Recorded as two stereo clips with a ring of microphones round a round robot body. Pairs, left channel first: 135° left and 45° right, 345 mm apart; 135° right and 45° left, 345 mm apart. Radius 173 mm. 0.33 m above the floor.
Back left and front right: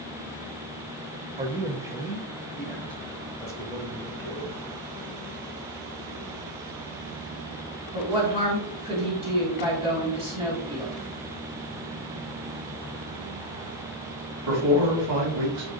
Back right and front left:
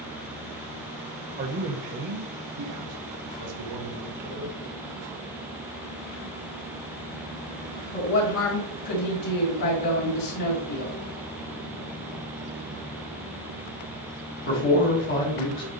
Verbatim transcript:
Are you in pain? He asked, as the woman moved toward him. But what harm could he do by going to Snowfield? For four or five weeks,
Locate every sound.
1.4 s a man speaking: 15° left, 1.0 m; by 4.6 s 60° left, 2.5 m
7.9 s a woman speaking: 120° right, 2.5 m
14.5 s a man speaking: 85° right, 2.5 m